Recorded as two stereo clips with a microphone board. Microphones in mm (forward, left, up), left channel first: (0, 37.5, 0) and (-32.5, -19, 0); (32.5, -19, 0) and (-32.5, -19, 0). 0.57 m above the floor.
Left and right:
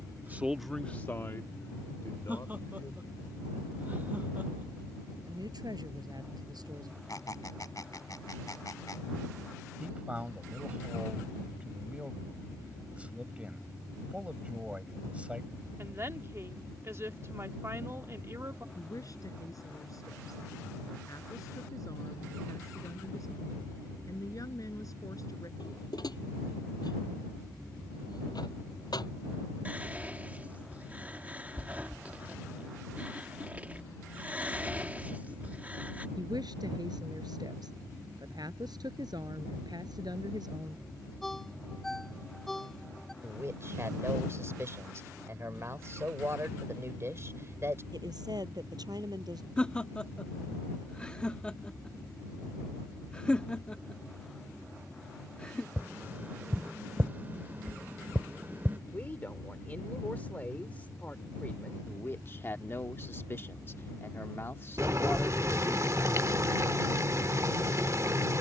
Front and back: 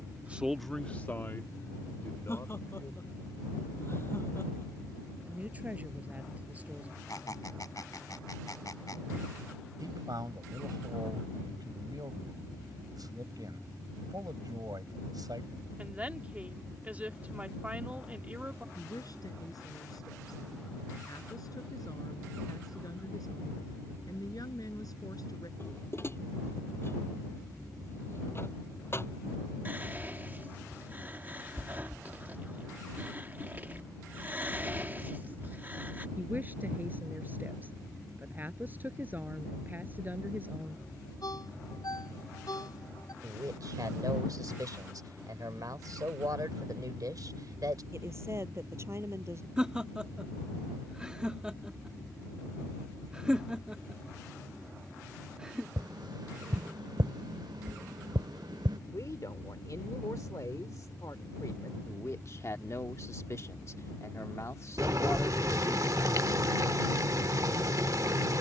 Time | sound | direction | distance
0.2 | a man speaking | 135° right | ?
2.3 | laughter | 55° right | ?
5.3 | a woman speaking | 115° right | ?
7.1 | a squeak | 30° left | ?
9.8 | a man speaking | 170° left | ?
15.8 | a woman speaking | 125° right | ?
18.8 | a woman speaking | 25° left | ?
25.6 | dishes clattering | 50° left | ?
29.6 | whispering | 155° right | ?
36.2 | a woman speaking | 120° right | ?
41.2 | a ringtone | 25° right | ?
43.2 | a man speaking | 165° right | ?
47.9 | a woman speaking | 135° right | ?
49.6 | laughter | 115° left | ?
55.8 | tapping | 175° left | ?
58.9 | a man speaking | straight ahead | ?
61.9 | a man speaking | 20° left | ?
64.8 | boiling | 155° right | ?